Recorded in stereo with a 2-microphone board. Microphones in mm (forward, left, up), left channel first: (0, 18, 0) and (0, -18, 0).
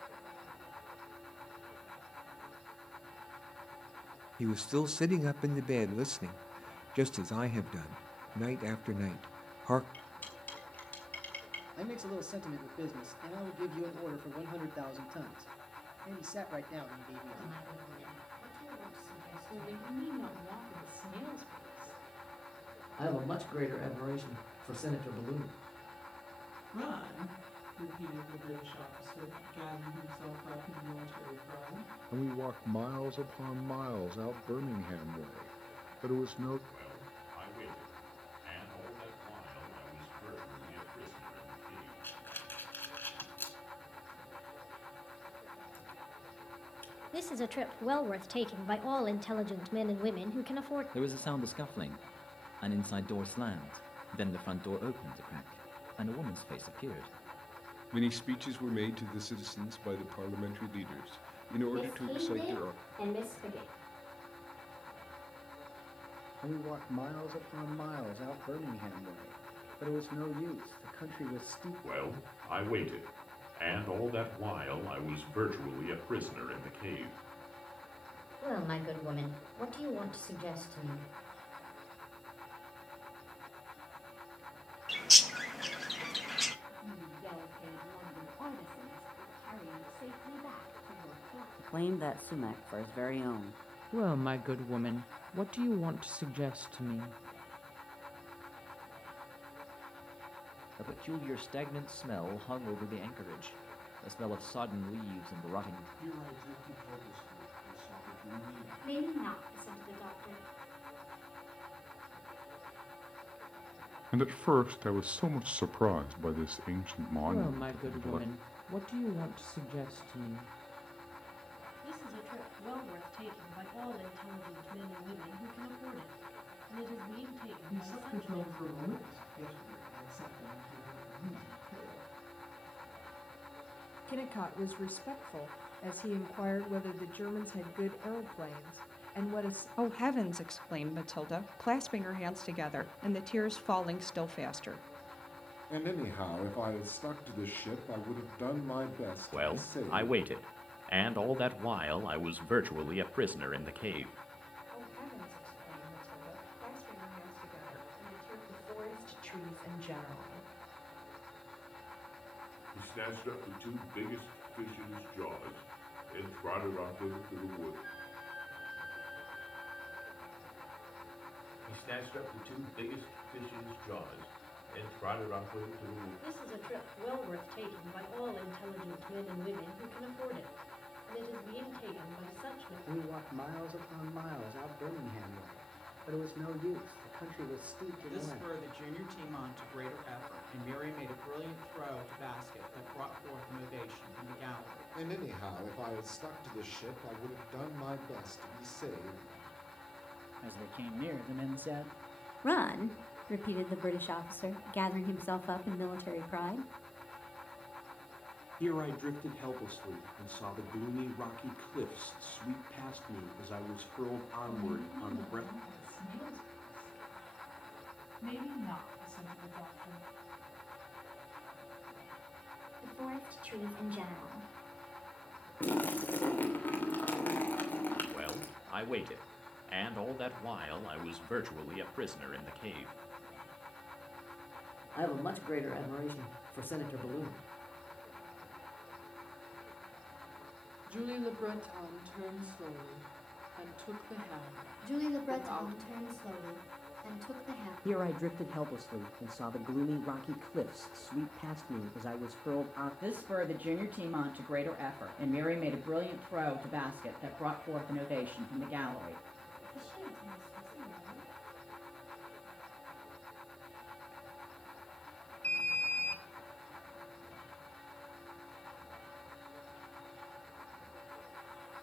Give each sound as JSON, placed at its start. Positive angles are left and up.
{"t": 4.4, "sound": "a man speaking", "side_deg": -20, "distance_m": 0.6}
{"t": 9.9, "sound": "cutlery clinking", "side_deg": 50, "distance_m": 3.5}
{"t": 11.8, "sound": "a man speaking", "side_deg": -25, "distance_m": 1.6}
{"t": 17.2, "sound": "a woman speaking", "side_deg": -15, "distance_m": 9.5}
{"t": 19.5, "sound": "a woman speaking", "side_deg": -35, "distance_m": 3.5}
{"t": 23.0, "sound": "a man speaking", "side_deg": 20, "distance_m": 3.5}
{"t": 26.7, "sound": "a woman speaking", "side_deg": -5, "distance_m": 8.5}
{"t": 32.1, "sound": "a man speaking", "side_deg": -35, "distance_m": 0.5}
{"t": 36.7, "sound": "a man speaking", "side_deg": -20, "distance_m": 7.0}
{"t": 42.0, "sound": "breathing", "side_deg": 70, "distance_m": 2.5}
{"t": 47.1, "sound": "a woman speaking", "side_deg": 5, "distance_m": 1.3}
{"t": 50.9, "sound": "a man speaking", "side_deg": 35, "distance_m": 0.6}
{"t": 57.9, "sound": "a man speaking", "side_deg": -5, "distance_m": 1.1}
{"t": 61.7, "sound": "a woman speaking", "side_deg": 0, "distance_m": 3.5}
{"t": 66.4, "sound": "a man speaking", "side_deg": 40, "distance_m": 1.3}
{"t": 71.8, "sound": "a man speaking", "side_deg": -45, "distance_m": 3.0}
{"t": 78.4, "sound": "a woman speaking", "side_deg": 35, "distance_m": 3.5}
{"t": 84.9, "sound": "a bird", "side_deg": 0, "distance_m": 1.0}
{"t": 86.7, "sound": "a woman speaking", "side_deg": 45, "distance_m": 2.0}
{"t": 91.6, "sound": "a man speaking", "side_deg": 50, "distance_m": 0.8}
{"t": 93.9, "sound": "a woman speaking", "side_deg": -35, "distance_m": 0.5}
{"t": 100.8, "sound": "a man speaking", "side_deg": 30, "distance_m": 0.8}
{"t": 106.0, "sound": "a man speaking", "side_deg": -20, "distance_m": 6.0}
{"t": 108.8, "sound": "a woman speaking", "side_deg": 40, "distance_m": 4.5}
{"t": 114.1, "sound": "a man speaking", "side_deg": -40, "distance_m": 0.8}
{"t": 117.3, "sound": "a woman speaking", "side_deg": 30, "distance_m": 1.0}
{"t": 121.8, "sound": "a woman speaking", "side_deg": -10, "distance_m": 6.0}
{"t": 127.7, "sound": "a man speaking", "side_deg": -10, "distance_m": 8.5}
{"t": 134.1, "sound": "a woman speaking", "side_deg": 50, "distance_m": 1.2}
{"t": 139.8, "sound": "a woman speaking", "side_deg": 15, "distance_m": 0.8}
{"t": 145.7, "sound": "a man speaking", "side_deg": 70, "distance_m": 1.9}
{"t": 149.3, "sound": "a man speaking", "side_deg": -50, "distance_m": 0.9}
{"t": 154.7, "sound": "a woman speaking", "side_deg": 30, "distance_m": 4.5}
{"t": 158.5, "sound": "a woman speaking", "side_deg": 30, "distance_m": 4.0}
{"t": 162.7, "sound": "a man speaking", "side_deg": 70, "distance_m": 3.0}
{"t": 167.8, "sound": "a flute", "side_deg": -25, "distance_m": 8.0}
{"t": 171.7, "sound": "a man speaking", "side_deg": 45, "distance_m": 4.0}
{"t": 176.2, "sound": "a woman speaking", "side_deg": 35, "distance_m": 4.0}
{"t": 182.9, "sound": "a man speaking", "side_deg": -40, "distance_m": 1.9}
{"t": 188.1, "sound": "a woman speaking", "side_deg": 10, "distance_m": 2.5}
{"t": 194.9, "sound": "a man speaking", "side_deg": 10, "distance_m": 3.0}
{"t": 200.4, "sound": "a man speaking", "side_deg": -65, "distance_m": 1.1}
{"t": 202.4, "sound": "a woman speaking", "side_deg": 70, "distance_m": 1.3}
{"t": 208.6, "sound": "a man speaking", "side_deg": 40, "distance_m": 2.0}
{"t": 214.5, "sound": "a woman speaking", "side_deg": 35, "distance_m": 4.5}
{"t": 218.2, "sound": "a woman speaking", "side_deg": 30, "distance_m": 7.0}
{"t": 222.8, "sound": "a woman speaking", "side_deg": -40, "distance_m": 4.5}
{"t": 225.6, "sound": "a splash", "side_deg": 55, "distance_m": 3.0}
{"t": 228.1, "sound": "a man speaking", "side_deg": -20, "distance_m": 1.5}
{"t": 234.9, "sound": "a man speaking", "side_deg": 65, "distance_m": 2.0}
{"t": 240.9, "sound": "a woman speaking", "side_deg": -35, "distance_m": 2.5}
{"t": 244.8, "sound": "a woman speaking", "side_deg": 10, "distance_m": 6.0}
{"t": 247.8, "sound": "a man speaking", "side_deg": 0, "distance_m": 0.9}
{"t": 253.0, "sound": "a woman speaking", "side_deg": -50, "distance_m": 1.5}
{"t": 259.6, "sound": "a woman speaking", "side_deg": -10, "distance_m": 8.5}
{"t": 265.4, "sound": "an alarm", "side_deg": 55, "distance_m": 2.5}